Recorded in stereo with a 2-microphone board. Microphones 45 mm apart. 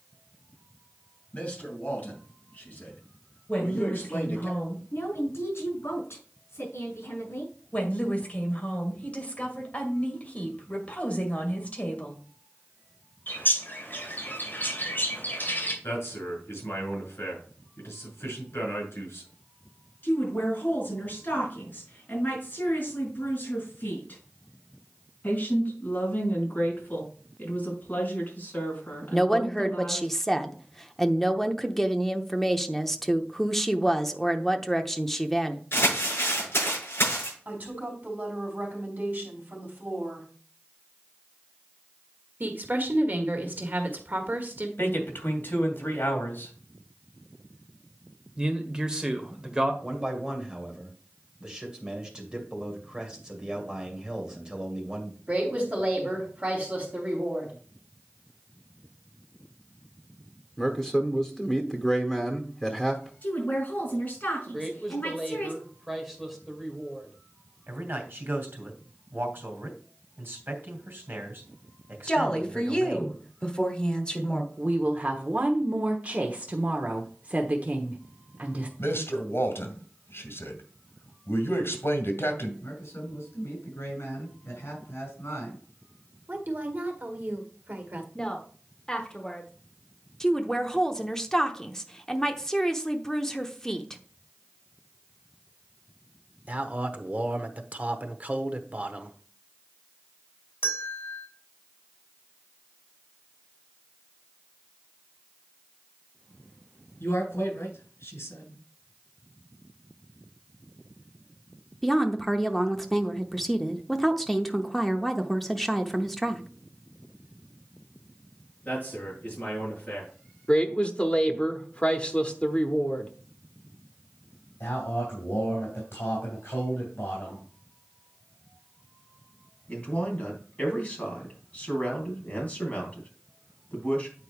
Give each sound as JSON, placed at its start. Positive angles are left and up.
{"t": 1.3, "sound": "a man speaking", "side_deg": 30, "distance_m": 3.0}
{"t": 3.5, "sound": "a woman speaking", "side_deg": 25, "distance_m": 2.0}
{"t": 4.9, "sound": "a woman speaking", "side_deg": 70, "distance_m": 5.0}
{"t": 7.7, "sound": "a woman speaking", "side_deg": 30, "distance_m": 2.5}
{"t": 13.3, "sound": "a bird", "side_deg": 45, "distance_m": 2.5}
{"t": 15.8, "sound": "a man speaking", "side_deg": 65, "distance_m": 6.0}
{"t": 20.0, "sound": "a woman speaking", "side_deg": 40, "distance_m": 5.5}
{"t": 25.2, "sound": "a woman speaking", "side_deg": 40, "distance_m": 5.5}
{"t": 29.1, "sound": "a woman speaking", "side_deg": 5, "distance_m": 0.7}
{"t": 35.7, "sound": "crumpling", "side_deg": 55, "distance_m": 6.5}
{"t": 37.5, "sound": "a woman speaking", "side_deg": -40, "distance_m": 3.5}
{"t": 42.4, "sound": "a woman speaking", "side_deg": -45, "distance_m": 1.6}
{"t": 44.8, "sound": "a man speaking", "side_deg": 50, "distance_m": 3.0}
{"t": 48.4, "sound": "a man speaking", "side_deg": -20, "distance_m": 1.6}
{"t": 49.8, "sound": "a man speaking", "side_deg": -20, "distance_m": 2.5}
{"t": 55.3, "sound": "a woman speaking", "side_deg": -35, "distance_m": 3.0}
{"t": 60.6, "sound": "a man speaking", "side_deg": 0, "distance_m": 1.1}
{"t": 63.2, "sound": "a woman speaking", "side_deg": 35, "distance_m": 6.5}
{"t": 64.5, "sound": "a woman speaking", "side_deg": -5, "distance_m": 2.0}
{"t": 67.7, "sound": "a man speaking", "side_deg": -55, "distance_m": 2.5}
{"t": 72.1, "sound": "a woman speaking", "side_deg": 20, "distance_m": 1.4}
{"t": 74.6, "sound": "a woman speaking", "side_deg": -35, "distance_m": 1.1}
{"t": 78.8, "sound": "a man speaking", "side_deg": 70, "distance_m": 2.0}
{"t": 82.6, "sound": "a man speaking", "side_deg": 65, "distance_m": 4.5}
{"t": 86.3, "sound": "a woman speaking", "side_deg": -50, "distance_m": 1.9}
{"t": 88.2, "sound": "a woman speaking", "side_deg": 15, "distance_m": 1.1}
{"t": 90.2, "sound": "a woman speaking", "side_deg": 10, "distance_m": 0.9}
{"t": 96.5, "sound": "a man speaking", "side_deg": -35, "distance_m": 1.0}
{"t": 100.6, "sound": "a bell", "side_deg": 60, "distance_m": 2.5}
{"t": 107.0, "sound": "a man speaking", "side_deg": 70, "distance_m": 3.5}
{"t": 111.8, "sound": "a woman speaking", "side_deg": 5, "distance_m": 0.8}
{"t": 118.7, "sound": "a man speaking", "side_deg": 40, "distance_m": 5.5}
{"t": 120.5, "sound": "a woman speaking", "side_deg": 25, "distance_m": 1.0}
{"t": 124.6, "sound": "a man speaking", "side_deg": 65, "distance_m": 3.0}
{"t": 129.7, "sound": "a man speaking", "side_deg": 30, "distance_m": 4.0}